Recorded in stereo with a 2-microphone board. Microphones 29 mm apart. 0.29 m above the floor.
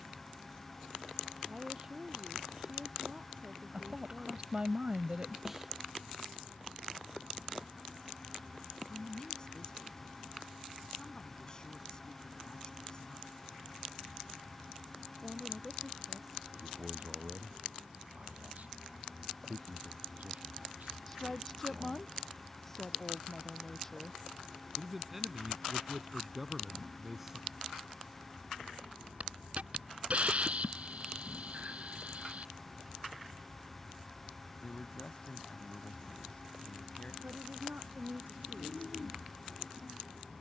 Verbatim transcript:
I assure you, she is not perfectly safe. A thought crossed my mind that it... When the news is taken, somebody is sure to speak of the actual sound. Standing over Fishkill. You boys all ready? Ah, yes. Keeping to position. Striped chipmunk, said Old Mother Nature. It is an enemy with which her government may side. They were dressed in admirable taste, and their hair... But it is not for me to see.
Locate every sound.
1.4 s a woman speaking: 30° right (ahead or behind)
3.7 s a woman speaking: 35° right (ahead or behind)
5.5 s a snare drum: 15° right (ahead or behind)
8.9 s a woman speaking: 30° left (ahead or behind)
15.2 s a woman speaking: 20° right (ahead or behind)
16.5 s a man speaking: 65° right (ahead or behind)
21.1 s a woman speaking: 15° left (ahead or behind)
24.8 s a man speaking: 15° right (ahead or behind)
29.2 s a hiss: 50° right (ahead or behind)
34.5 s a man speaking: 40° left (ahead or behind)
37.2 s a woman speaking: 85° right